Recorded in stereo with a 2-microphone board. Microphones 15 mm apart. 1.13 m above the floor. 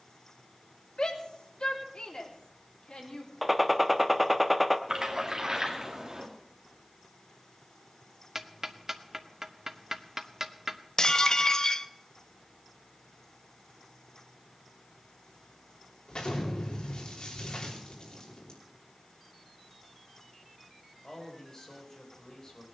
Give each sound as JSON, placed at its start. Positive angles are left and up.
{"t": 1.0, "sound": "a shout", "side_deg": 80, "distance_m": 2.5}
{"t": 3.4, "sound": "a gunshot", "side_deg": -5, "distance_m": 0.9}
{"t": 4.9, "sound": "a splash", "side_deg": -45, "distance_m": 2.5}
{"t": 8.3, "sound": "ticking", "side_deg": -25, "distance_m": 0.9}
{"t": 11.0, "sound": "dishes clattering", "side_deg": 40, "distance_m": 0.6}
{"t": 16.1, "sound": "an explosion", "side_deg": 80, "distance_m": 3.5}
{"t": 21.0, "sound": "a man speaking", "side_deg": 40, "distance_m": 4.5}